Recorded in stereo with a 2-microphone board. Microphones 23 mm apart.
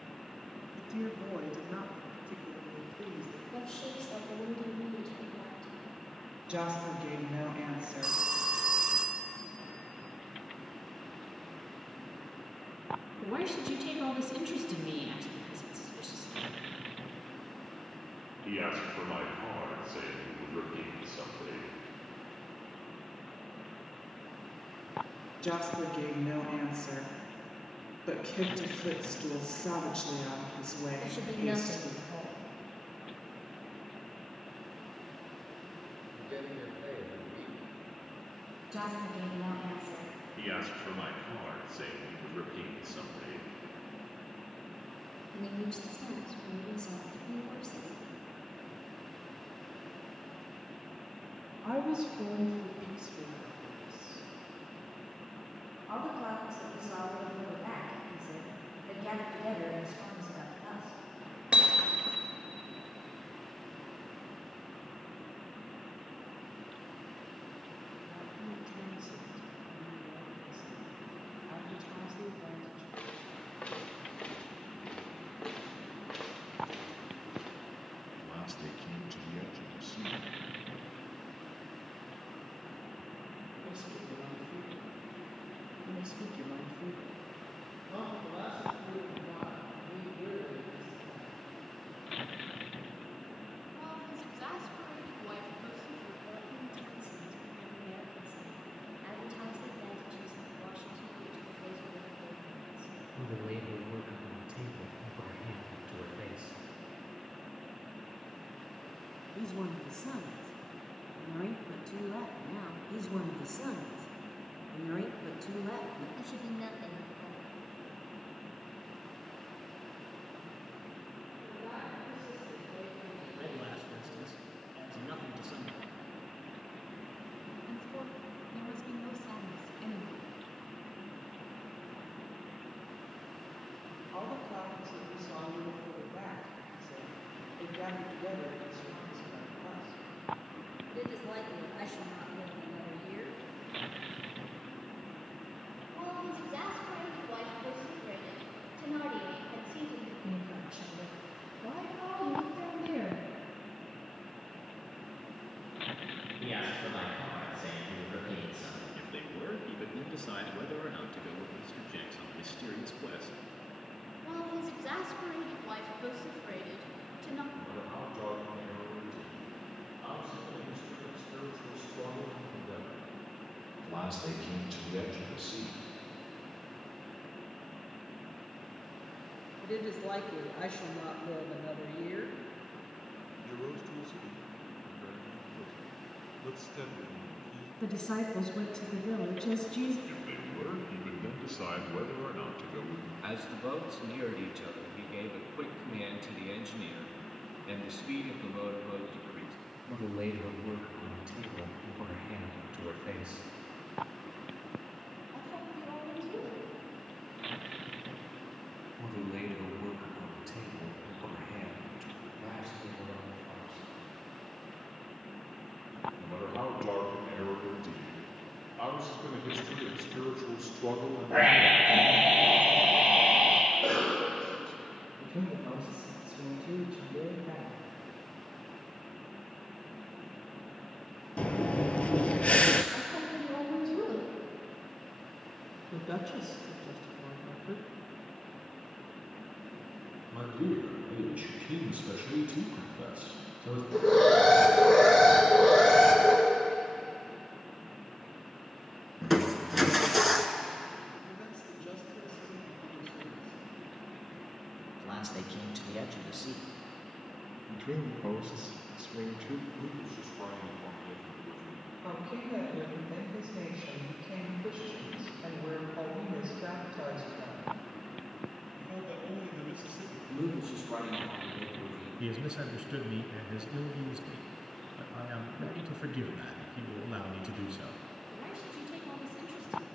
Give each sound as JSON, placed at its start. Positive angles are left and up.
{"t": 0.8, "sound": "a woman speaking", "side_deg": -25, "distance_m": 1.0}
{"t": 3.5, "sound": "a woman speaking", "side_deg": 35, "distance_m": 4.5}
{"t": 6.5, "sound": "a woman speaking", "side_deg": -45, "distance_m": 2.5}
{"t": 8.0, "sound": "a phone ringing", "side_deg": -35, "distance_m": 0.8}
{"t": 13.2, "sound": "a woman speaking", "side_deg": -20, "distance_m": 1.7}
{"t": 18.4, "sound": "a man speaking", "side_deg": -40, "distance_m": 4.0}
{"t": 25.4, "sound": "a woman speaking", "side_deg": 30, "distance_m": 1.5}
{"t": 31.0, "sound": "a woman speaking", "side_deg": 5, "distance_m": 2.0}
{"t": 36.1, "sound": "a man speaking", "side_deg": -65, "distance_m": 2.0}
{"t": 38.7, "sound": "a woman speaking", "side_deg": -25, "distance_m": 1.9}
{"t": 40.4, "sound": "a man speaking", "side_deg": -10, "distance_m": 2.5}
{"t": 45.3, "sound": "a woman speaking", "side_deg": 25, "distance_m": 1.7}
{"t": 51.6, "sound": "a woman speaking", "side_deg": -35, "distance_m": 2.0}
{"t": 55.9, "sound": "a woman speaking", "side_deg": -15, "distance_m": 3.5}
{"t": 61.5, "sound": "hammering", "side_deg": -50, "distance_m": 1.4}
{"t": 68.1, "sound": "a woman speaking", "side_deg": -30, "distance_m": 2.5}
{"t": 72.9, "sound": "footsteps", "side_deg": 80, "distance_m": 1.8}
{"t": 78.2, "sound": "a man speaking", "side_deg": 10, "distance_m": 1.5}
{"t": 83.5, "sound": "a man speaking", "side_deg": -15, "distance_m": 5.0}
{"t": 85.8, "sound": "a man speaking", "side_deg": -40, "distance_m": 1.7}
{"t": 87.9, "sound": "a man speaking", "side_deg": -25, "distance_m": 4.0}
{"t": 93.7, "sound": "a woman speaking", "side_deg": -10, "distance_m": 1.7}
{"t": 96.2, "sound": "a woman speaking", "side_deg": -45, "distance_m": 2.5}
{"t": 103.2, "sound": "a man speaking", "side_deg": -50, "distance_m": 1.5}
{"t": 109.3, "sound": "a woman speaking", "side_deg": 30, "distance_m": 1.4}
{"t": 112.9, "sound": "a woman speaking", "side_deg": 10, "distance_m": 1.3}
{"t": 116.2, "sound": "a woman speaking", "side_deg": -5, "distance_m": 1.1}
{"t": 121.4, "sound": "a woman speaking", "side_deg": 5, "distance_m": 5.0}
{"t": 123.3, "sound": "a man speaking", "side_deg": -30, "distance_m": 1.3}
{"t": 127.7, "sound": "a woman speaking", "side_deg": 35, "distance_m": 1.2}
{"t": 134.1, "sound": "a woman speaking", "side_deg": 25, "distance_m": 4.0}
{"t": 140.9, "sound": "a woman speaking", "side_deg": 5, "distance_m": 2.5}
{"t": 145.9, "sound": "a woman speaking", "side_deg": -65, "distance_m": 3.0}
{"t": 150.2, "sound": "a woman speaking", "side_deg": -35, "distance_m": 1.7}
{"t": 156.4, "sound": "a man speaking", "side_deg": 0, "distance_m": 3.0}
{"t": 158.9, "sound": "a man speaking", "side_deg": 50, "distance_m": 1.4}
{"t": 164.2, "sound": "a woman speaking", "side_deg": -10, "distance_m": 1.8}
{"t": 167.5, "sound": "a man speaking", "side_deg": -10, "distance_m": 5.0}
{"t": 173.8, "sound": "a man speaking", "side_deg": 0, "distance_m": 4.5}
{"t": 179.6, "sound": "a woman speaking", "side_deg": 55, "distance_m": 2.0}
{"t": 183.4, "sound": "a man speaking", "side_deg": 15, "distance_m": 1.0}
{"t": 187.8, "sound": "a woman speaking", "side_deg": 30, "distance_m": 1.1}
{"t": 190.1, "sound": "a man speaking", "side_deg": 20, "distance_m": 1.2}
{"t": 193.2, "sound": "a man speaking", "side_deg": -20, "distance_m": 1.3}
{"t": 199.9, "sound": "a man speaking", "side_deg": -45, "distance_m": 2.0}
{"t": 205.3, "sound": "a woman speaking", "side_deg": -5, "distance_m": 4.5}
{"t": 209.0, "sound": "a man speaking", "side_deg": 0, "distance_m": 2.5}
{"t": 212.2, "sound": "a man speaking", "side_deg": 15, "distance_m": 4.5}
{"t": 216.2, "sound": "a man speaking", "side_deg": -15, "distance_m": 2.5}
{"t": 221.3, "sound": "a scream", "side_deg": -55, "distance_m": 3.5}
{"t": 223.7, "sound": "a cough", "side_deg": 40, "distance_m": 2.5}
{"t": 225.2, "sound": "a man speaking", "side_deg": -30, "distance_m": 2.5}
{"t": 231.4, "sound": "breathing", "side_deg": 80, "distance_m": 0.6}
{"t": 232.9, "sound": "a woman speaking", "side_deg": 15, "distance_m": 5.5}
{"t": 235.9, "sound": "a woman speaking", "side_deg": 0, "distance_m": 1.2}
{"t": 240.3, "sound": "a man speaking", "side_deg": -65, "distance_m": 3.0}
{"t": 243.9, "sound": "an alarm", "side_deg": 10, "distance_m": 2.5}
{"t": 249.2, "sound": "crushing", "side_deg": 0, "distance_m": 0.8}
{"t": 251.1, "sound": "a man speaking", "side_deg": 40, "distance_m": 1.9}
{"t": 255.0, "sound": "a man speaking", "side_deg": 0, "distance_m": 2.0}
{"t": 257.7, "sound": "a man speaking", "side_deg": -35, "distance_m": 1.8}
{"t": 259.7, "sound": "a man speaking", "side_deg": 0, "distance_m": 4.5}
{"t": 262.0, "sound": "a woman speaking", "side_deg": -25, "distance_m": 5.0}
{"t": 268.7, "sound": "a man speaking", "side_deg": -60, "distance_m": 2.5}
{"t": 270.3, "sound": "a man speaking", "side_deg": -20, "distance_m": 3.5}
{"t": 272.2, "sound": "a man speaking", "side_deg": -35, "distance_m": 1.4}
{"t": 278.3, "sound": "a woman speaking", "side_deg": -30, "distance_m": 3.0}